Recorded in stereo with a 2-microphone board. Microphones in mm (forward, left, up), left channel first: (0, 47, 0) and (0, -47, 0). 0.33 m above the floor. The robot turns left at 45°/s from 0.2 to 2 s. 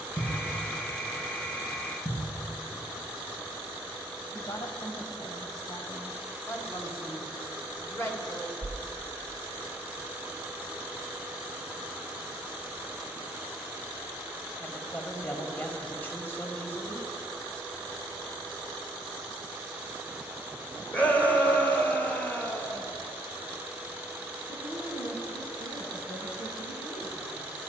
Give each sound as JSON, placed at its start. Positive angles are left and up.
{"t": 0.2, "sound": "a thud", "side_deg": 20, "distance_m": 4.5}
{"t": 4.3, "sound": "a woman speaking", "side_deg": 45, "distance_m": 1.7}
{"t": 6.5, "sound": "a woman speaking", "side_deg": 30, "distance_m": 1.8}
{"t": 8.6, "sound": "a whoosh", "side_deg": 45, "distance_m": 1.7}
{"t": 14.6, "sound": "a man speaking", "side_deg": 20, "distance_m": 1.8}
{"t": 20.9, "sound": "a shout", "side_deg": 15, "distance_m": 1.5}
{"t": 24.5, "sound": "a woman speaking", "side_deg": 70, "distance_m": 3.0}